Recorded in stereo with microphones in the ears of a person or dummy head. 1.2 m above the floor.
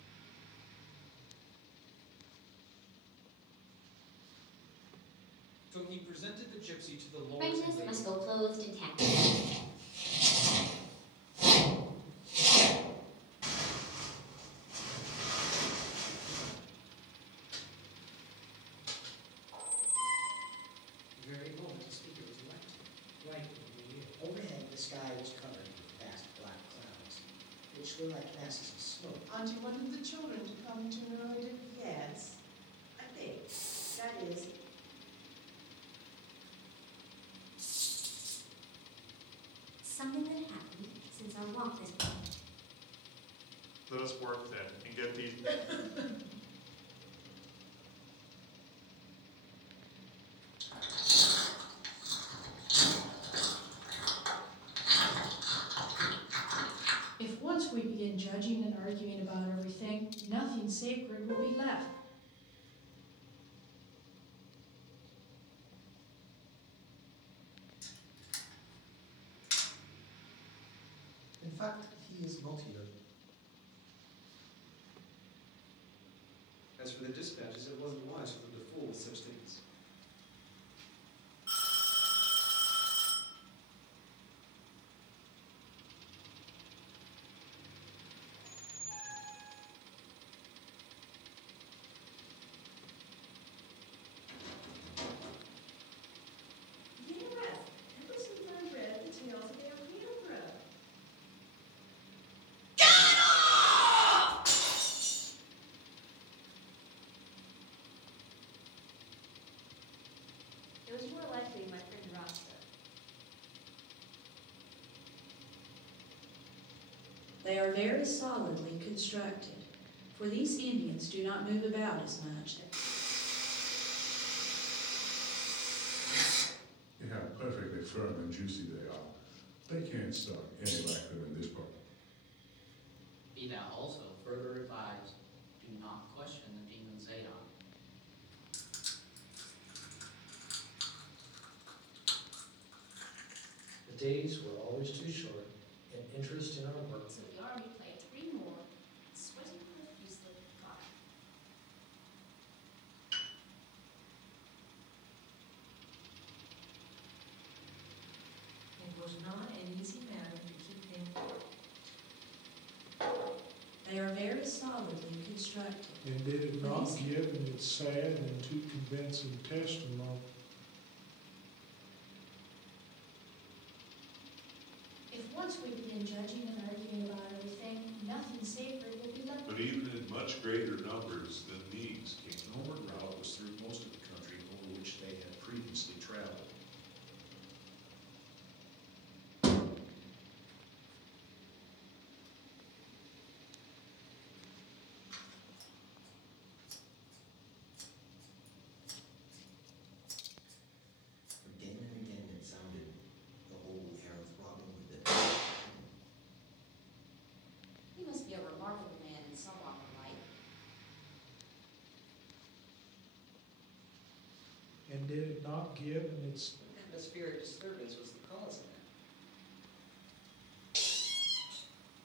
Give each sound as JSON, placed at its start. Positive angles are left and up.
{"t": 5.7, "sound": "a man speaking", "side_deg": 55, "distance_m": 0.9}
{"t": 7.4, "sound": "a woman speaking", "side_deg": -5, "distance_m": 0.7}
{"t": 9.0, "sound": "a zipper", "side_deg": -60, "distance_m": 1.0}
{"t": 13.4, "sound": "tearing paper", "side_deg": -20, "distance_m": 1.6}
{"t": 17.5, "sound": "footsteps", "side_deg": -50, "distance_m": 1.8}
{"t": 19.5, "sound": "a squeak", "side_deg": -55, "distance_m": 0.8}
{"t": 21.2, "sound": "a man speaking", "side_deg": 35, "distance_m": 0.6}
{"t": 24.2, "sound": "a man speaking", "side_deg": -5, "distance_m": 1.0}
{"t": 29.3, "sound": "a woman speaking", "side_deg": -20, "distance_m": 0.8}
{"t": 31.6, "sound": "a woman speaking", "side_deg": -55, "distance_m": 1.1}
{"t": 33.5, "sound": "a hiss", "side_deg": 0, "distance_m": 1.2}
{"t": 37.6, "sound": "a dropped coin", "side_deg": -15, "distance_m": 0.7}
{"t": 39.8, "sound": "a woman speaking", "side_deg": -55, "distance_m": 0.8}
{"t": 42.0, "sound": "a thud", "side_deg": -35, "distance_m": 1.3}
{"t": 43.9, "sound": "a man speaking", "side_deg": 70, "distance_m": 0.5}
{"t": 45.4, "sound": "a giggle", "side_deg": -10, "distance_m": 0.9}
{"t": 50.6, "sound": "chewing", "side_deg": -65, "distance_m": 1.1}
{"t": 57.2, "sound": "a woman speaking", "side_deg": 20, "distance_m": 0.6}
{"t": 61.3, "sound": "a piano", "side_deg": -30, "distance_m": 0.5}
{"t": 67.8, "sound": "a camera shutter", "side_deg": 45, "distance_m": 0.7}
{"t": 71.4, "sound": "a man speaking", "side_deg": -60, "distance_m": 0.9}
{"t": 76.8, "sound": "a man speaking", "side_deg": 55, "distance_m": 0.7}
{"t": 81.5, "sound": "a phone ringing", "side_deg": -15, "distance_m": 1.1}
{"t": 88.3, "sound": "a squeak", "side_deg": -30, "distance_m": 1.1}
{"t": 94.3, "sound": "a rattle", "side_deg": 30, "distance_m": 0.8}
{"t": 97.0, "sound": "a woman speaking", "side_deg": 50, "distance_m": 0.8}
{"t": 102.8, "sound": "a shout", "side_deg": -75, "distance_m": 1.2}
{"t": 104.4, "sound": "breaking glass", "side_deg": 10, "distance_m": 0.9}
{"t": 110.9, "sound": "a woman speaking", "side_deg": 10, "distance_m": 0.6}
{"t": 117.4, "sound": "a woman speaking", "side_deg": -35, "distance_m": 1.0}
{"t": 122.7, "sound": "a buzzer", "side_deg": -55, "distance_m": 1.6}
{"t": 127.0, "sound": "a man speaking", "side_deg": -75, "distance_m": 1.4}
{"t": 130.7, "sound": "a clunk", "side_deg": -45, "distance_m": 1.3}
{"t": 133.3, "sound": "a man speaking", "side_deg": -85, "distance_m": 1.5}
{"t": 138.5, "sound": "crushing", "side_deg": 30, "distance_m": 0.7}
{"t": 143.9, "sound": "a man speaking", "side_deg": -15, "distance_m": 0.9}
{"t": 147.1, "sound": "a woman speaking", "side_deg": 80, "distance_m": 0.9}
{"t": 153.1, "sound": "a piano", "side_deg": -45, "distance_m": 1.3}
{"t": 158.8, "sound": "a woman speaking", "side_deg": -65, "distance_m": 1.2}
{"t": 161.2, "sound": "a clink", "side_deg": -30, "distance_m": 0.9}
{"t": 163.8, "sound": "a woman speaking", "side_deg": -75, "distance_m": 1.4}
{"t": 166.0, "sound": "a man speaking", "side_deg": -15, "distance_m": 0.6}
{"t": 175.1, "sound": "a woman speaking", "side_deg": -20, "distance_m": 1.3}
{"t": 179.5, "sound": "a man speaking", "side_deg": -25, "distance_m": 0.9}
{"t": 182.4, "sound": "a man speaking", "side_deg": -40, "distance_m": 0.6}
{"t": 189.4, "sound": "a thud", "side_deg": -15, "distance_m": 0.6}
{"t": 195.1, "sound": "scissors", "side_deg": -60, "distance_m": 1.2}
{"t": 201.4, "sound": "a man speaking", "side_deg": -20, "distance_m": 1.0}
{"t": 205.1, "sound": "a gunshot", "side_deg": -35, "distance_m": 1.5}
{"t": 208.0, "sound": "a woman speaking", "side_deg": 10, "distance_m": 0.9}
{"t": 214.9, "sound": "a man speaking", "side_deg": 0, "distance_m": 0.6}
{"t": 216.6, "sound": "a man speaking", "side_deg": 10, "distance_m": 0.8}
{"t": 220.7, "sound": "a squeak", "side_deg": -15, "distance_m": 1.3}